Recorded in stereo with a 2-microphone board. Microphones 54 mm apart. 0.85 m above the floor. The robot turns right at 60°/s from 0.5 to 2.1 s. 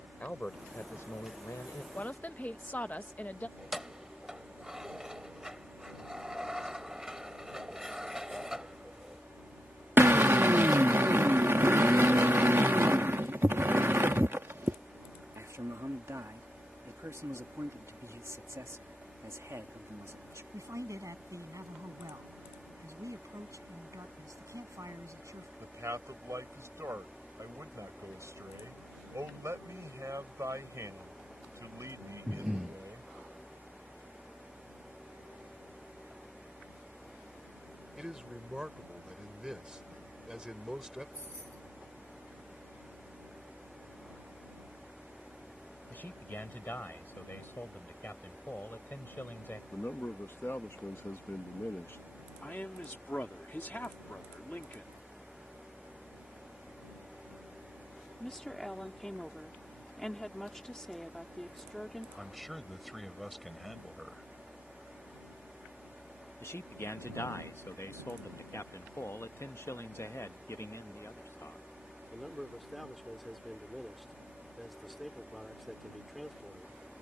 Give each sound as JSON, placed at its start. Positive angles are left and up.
{"t": 0.2, "sound": "a man speaking", "azimuth_deg": 30}
{"t": 1.9, "sound": "a woman speaking", "side_deg": 30}
{"t": 3.6, "sound": "keys jangling", "side_deg": -10}
{"t": 10.0, "sound": "a drill", "side_deg": -45}
{"t": 15.3, "sound": "a man speaking", "side_deg": -60}
{"t": 20.5, "sound": "a man speaking", "side_deg": -75}
{"t": 25.6, "sound": "a man speaking", "side_deg": -60}
{"t": 32.3, "sound": "breathing", "side_deg": -20}
{"t": 38.0, "sound": "a man speaking", "side_deg": -15}
{"t": 41.1, "sound": "keys jangling", "side_deg": -55}
{"t": 45.9, "sound": "a man speaking", "side_deg": 40}
{"t": 49.7, "sound": "a man speaking", "side_deg": 40}
{"t": 52.4, "sound": "a man speaking", "side_deg": 35}
{"t": 58.2, "sound": "a woman speaking", "side_deg": 15}
{"t": 62.2, "sound": "a man speaking", "side_deg": 0}
{"t": 66.4, "sound": "a man speaking", "side_deg": 50}
{"t": 72.1, "sound": "a man speaking", "side_deg": 0}